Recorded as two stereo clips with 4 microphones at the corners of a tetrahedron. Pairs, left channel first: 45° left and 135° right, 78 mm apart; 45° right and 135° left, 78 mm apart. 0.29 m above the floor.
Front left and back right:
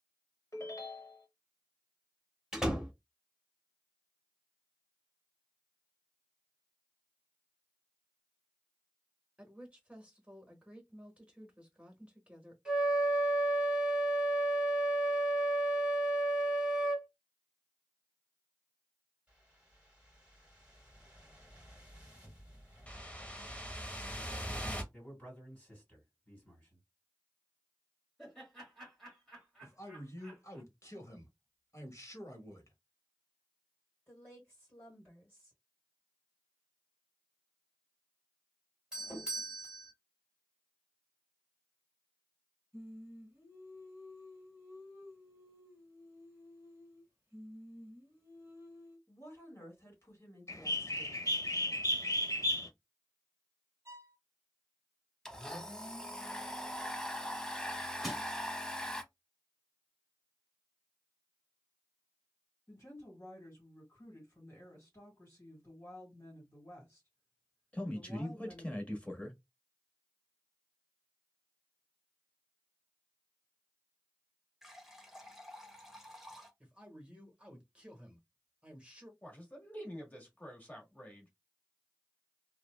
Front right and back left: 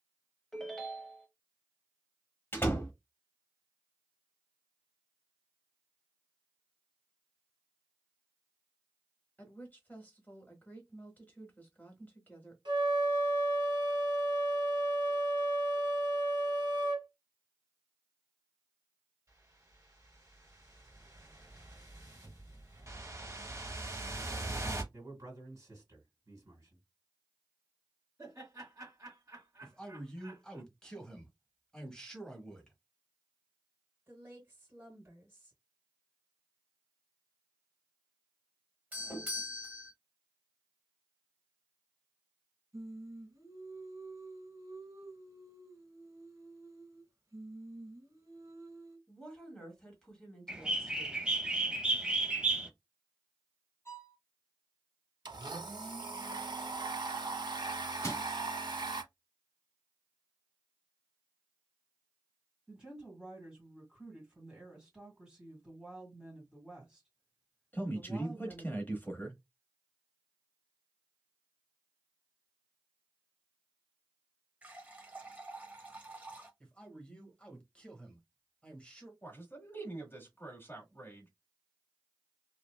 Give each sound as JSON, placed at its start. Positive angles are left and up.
{"t": 0.5, "sound": "a ringtone", "azimuth_deg": 35, "distance_m": 0.8}
{"t": 2.5, "sound": "a door slam", "azimuth_deg": -60, "distance_m": 0.9}
{"t": 9.4, "sound": "a woman speaking", "azimuth_deg": -80, "distance_m": 1.0}
{"t": 12.7, "sound": "a flute", "azimuth_deg": 145, "distance_m": 1.4}
{"t": 19.3, "sound": "a whoosh", "azimuth_deg": 155, "distance_m": 1.9}
{"t": 22.9, "sound": "a whoosh", "azimuth_deg": 110, "distance_m": 0.8}
{"t": 24.9, "sound": "a man speaking", "azimuth_deg": 115, "distance_m": 2.0}
{"t": 28.2, "sound": "laughter", "azimuth_deg": 125, "distance_m": 1.4}
{"t": 29.6, "sound": "a man speaking", "azimuth_deg": 30, "distance_m": 1.1}
{"t": 34.1, "sound": "a woman speaking", "azimuth_deg": 105, "distance_m": 1.7}
{"t": 38.9, "sound": "a doorbell", "azimuth_deg": 165, "distance_m": 2.0}
{"t": 42.7, "sound": "singing", "azimuth_deg": 170, "distance_m": 2.0}
{"t": 49.1, "sound": "a woman speaking", "azimuth_deg": 30, "distance_m": 1.8}
{"t": 50.5, "sound": "a bird", "azimuth_deg": 60, "distance_m": 0.5}
{"t": 53.9, "sound": "a violin", "azimuth_deg": -90, "distance_m": 0.6}
{"t": 55.2, "sound": "a blender", "azimuth_deg": 125, "distance_m": 0.6}
{"t": 58.0, "sound": "crushing", "azimuth_deg": -45, "distance_m": 1.2}
{"t": 62.7, "sound": "a woman speaking", "azimuth_deg": 65, "distance_m": 1.7}
{"t": 67.7, "sound": "a man speaking", "azimuth_deg": -15, "distance_m": 0.9}
{"t": 74.6, "sound": "a running tap", "azimuth_deg": 145, "distance_m": 0.8}
{"t": 76.6, "sound": "a man speaking", "azimuth_deg": -90, "distance_m": 1.2}
{"t": 79.2, "sound": "a man speaking", "azimuth_deg": -10, "distance_m": 1.3}